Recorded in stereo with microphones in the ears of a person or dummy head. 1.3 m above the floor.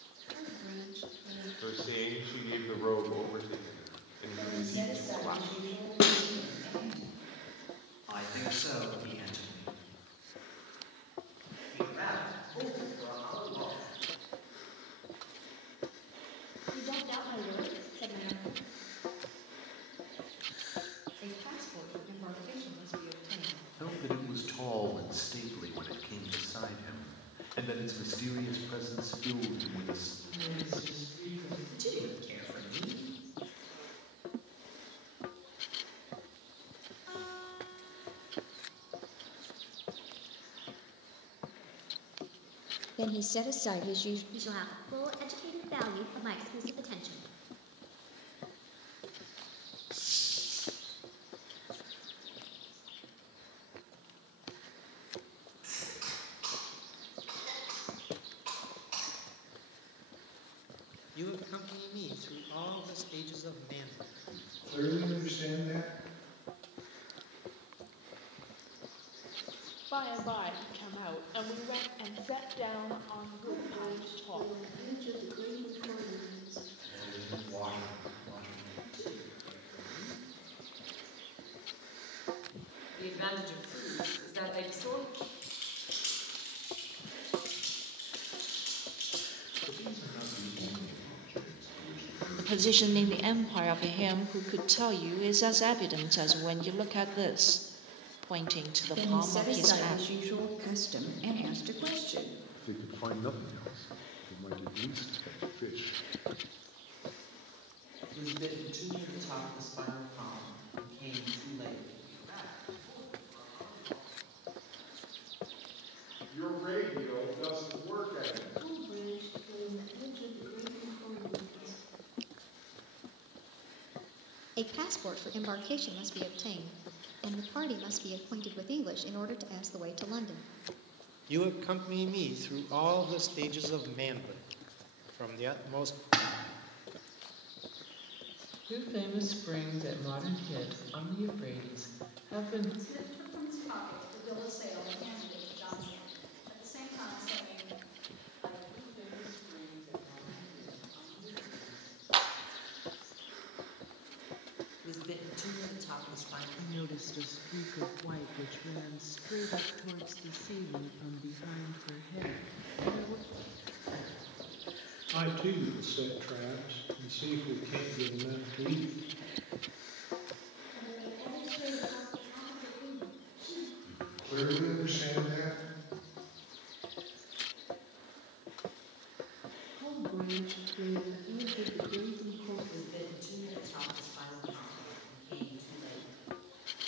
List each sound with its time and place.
0.3 s a woman speaking: 50° right (ahead or behind), 1.2 m
1.6 s a man speaking: 25° left (ahead or behind), 1.2 m
4.4 s a woman speaking: 5° right (ahead or behind), 5.5 m
6.0 s a snare drum: 60° left (ahead or behind), 0.6 m
8.1 s a man speaking: 80° left, 3 m
11.7 s a man speaking: 55° left (ahead or behind), 5.5 m
16.7 s a woman speaking: 35° left (ahead or behind), 1.5 m
21.2 s a woman speaking: 30° right (ahead or behind), 1.5 m
23.8 s a man speaking: 15° left (ahead or behind), 1.3 m
30.2 s a woman speaking: 45° left (ahead or behind), 5 m
31.7 s a man speaking: 70° right (ahead or behind), 2 m
37.1 s a guitar: 80° left, 4 m
43.0 s a woman speaking: 25° left (ahead or behind), 0.5 m
44.3 s a woman speaking: 55° right (ahead or behind), 0.7 m
49.9 s a dropped coin: 5° right (ahead or behind), 3.5 m
55.6 s a cough: 45° right (ahead or behind), 3.5 m
61.1 s a man speaking: 60° left (ahead or behind), 0.8 m
64.3 s a man speaking: 65° left (ahead or behind), 6.5 m
69.9 s a woman speaking: 30° left (ahead or behind), 0.9 m
73.4 s a woman speaking: 85° right, 1.6 m
76.9 s a man speaking: 5° right (ahead or behind), 5.5 m
78.8 s a man speaking: 70° left (ahead or behind), 1.7 m
82.9 s a woman speaking: 85° left, 2 m
85.1 s typing on a keyboard: 50° left (ahead or behind), 2.5 m
89.7 s a man speaking: 50° left (ahead or behind), 1.6 m
92.4 s a woman speaking: 30° right (ahead or behind), 0.5 m
99.0 s a woman speaking: 75° right (ahead or behind), 1.1 m
102.5 s a man speaking: 25° left (ahead or behind), 0.8 m
108.1 s a woman speaking: 15° right (ahead or behind), 3 m
112.0 s a man speaking: 25° right (ahead or behind), 6 m
116.3 s a man speaking: 10° left (ahead or behind), 3 m
118.6 s a woman speaking: 50° left (ahead or behind), 2.5 m
124.6 s a woman speaking: 20° right (ahead or behind), 0.6 m
131.3 s a man speaking: 50° right (ahead or behind), 0.6 m
136.1 s a splash: 5° right (ahead or behind), 0.8 m
138.7 s a woman speaking: 15° left (ahead or behind), 1.2 m
142.8 s a woman speaking: 65° left (ahead or behind), 3.5 m
148.7 s a woman speaking: centre (ahead or behind), 3.5 m
152.1 s a clap: 25° right (ahead or behind), 0.6 m
154.8 s a woman speaking: 80° left, 1.6 m
156.6 s a woman speaking: 55° left (ahead or behind), 0.6 m
162.2 s footsteps: 60° right (ahead or behind), 2.5 m; by 164.5 s 50° right (ahead or behind), 4 m
165.1 s a man speaking: 55° right (ahead or behind), 1.1 m
170.8 s a woman speaking: 45° left (ahead or behind), 2.5 m
173.8 s a man speaking: 45° left (ahead or behind), 5 m
179.8 s a woman speaking: 50° right (ahead or behind), 1.6 m
182.7 s a woman speaking: 90° left, 4.5 m